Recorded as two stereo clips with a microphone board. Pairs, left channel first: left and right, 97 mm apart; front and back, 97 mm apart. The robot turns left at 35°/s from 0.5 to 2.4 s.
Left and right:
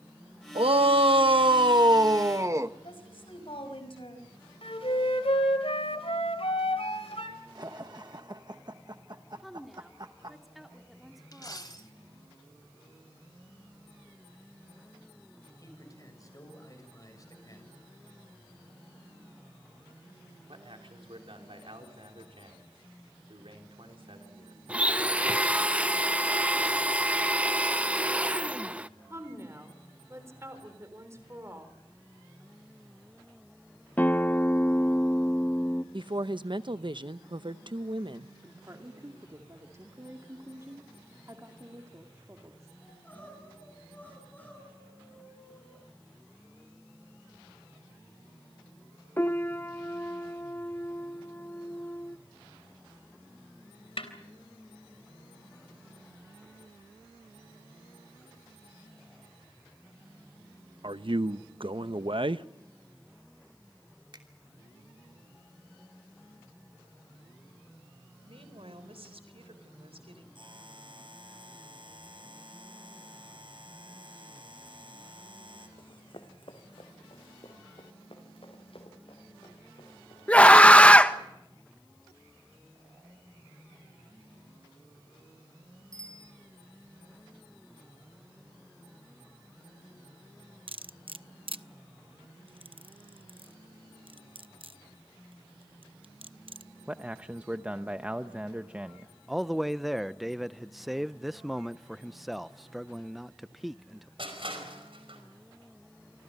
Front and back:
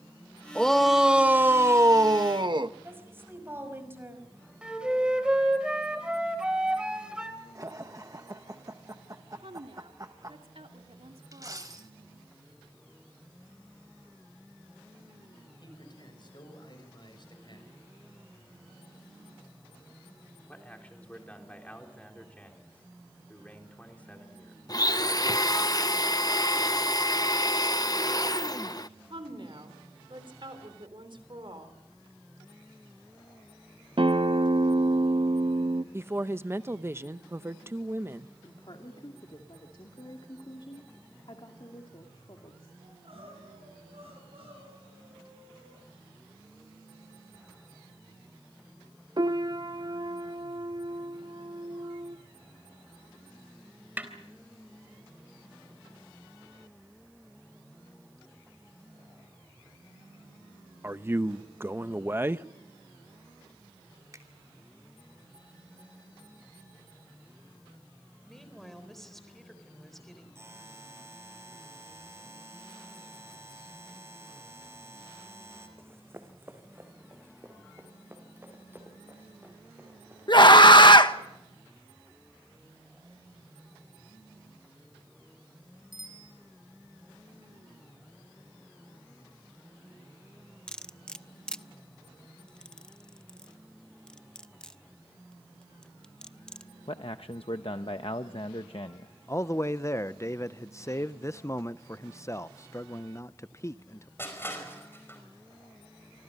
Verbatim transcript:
Oh! Does he sleep all winter? Come now, let's out with it once for all. He pretends no itemized end. What actions were done by Alexander Jang, who reigned twenty-seven years? Come now, let's out with it once for all. Before his mental vision hovered two women. Partly comforted by the temporary conclusion, I got the little troubles. Are you going away? Meanwhile, Missus Peterkin was getting... What actions were done by Alexander Janier? All the way there, David had saved this moment for himself, struggling not to peek until...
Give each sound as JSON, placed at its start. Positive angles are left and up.
{"t": 0.6, "sound": "a shout", "azimuth_deg": -80, "distance_m": 1.0}
{"t": 2.8, "sound": "a woman speaking", "azimuth_deg": 110, "distance_m": 5.0}
{"t": 4.6, "sound": "a flute", "azimuth_deg": 100, "distance_m": 2.5}
{"t": 7.5, "sound": "laughter", "azimuth_deg": -130, "distance_m": 0.9}
{"t": 9.4, "sound": "a woman speaking", "azimuth_deg": 180, "distance_m": 2.5}
{"t": 11.3, "sound": "a dropped coin", "azimuth_deg": 130, "distance_m": 1.7}
{"t": 15.6, "sound": "a man speaking", "azimuth_deg": 40, "distance_m": 6.5}
{"t": 20.5, "sound": "a man speaking", "azimuth_deg": -75, "distance_m": 4.0}
{"t": 24.7, "sound": "a blender", "azimuth_deg": -20, "distance_m": 0.6}
{"t": 29.1, "sound": "a woman speaking", "azimuth_deg": -150, "distance_m": 3.5}
{"t": 34.0, "sound": "a guitar", "azimuth_deg": 160, "distance_m": 0.6}
{"t": 35.9, "sound": "a woman speaking", "azimuth_deg": -120, "distance_m": 0.7}
{"t": 38.4, "sound": "a woman speaking", "azimuth_deg": -30, "distance_m": 2.0}
{"t": 42.8, "sound": "crying", "azimuth_deg": 165, "distance_m": 9.5}
{"t": 49.2, "sound": "a piano", "azimuth_deg": 155, "distance_m": 0.6}
{"t": 54.0, "sound": "a snare drum", "azimuth_deg": 105, "distance_m": 3.5}
{"t": 60.8, "sound": "a man speaking", "azimuth_deg": -115, "distance_m": 0.7}
{"t": 64.1, "sound": "a finger snap", "azimuth_deg": -125, "distance_m": 3.0}
{"t": 68.3, "sound": "a woman speaking", "azimuth_deg": -90, "distance_m": 4.0}
{"t": 70.3, "sound": "a buzzer", "azimuth_deg": -120, "distance_m": 4.5}
{"t": 75.8, "sound": "running footsteps", "azimuth_deg": 115, "distance_m": 3.0}
{"t": 80.3, "sound": "a scream", "azimuth_deg": 15, "distance_m": 1.4}
{"t": 85.9, "sound": "a bicycle bell", "azimuth_deg": -145, "distance_m": 5.5}
{"t": 90.7, "sound": "cutlery clinking", "azimuth_deg": -80, "distance_m": 0.6}
{"t": 96.9, "sound": "a man speaking", "azimuth_deg": -15, "distance_m": 0.7}
{"t": 99.3, "sound": "a man speaking", "azimuth_deg": 0, "distance_m": 0.6}
{"t": 104.2, "sound": "crushing", "azimuth_deg": -65, "distance_m": 5.0}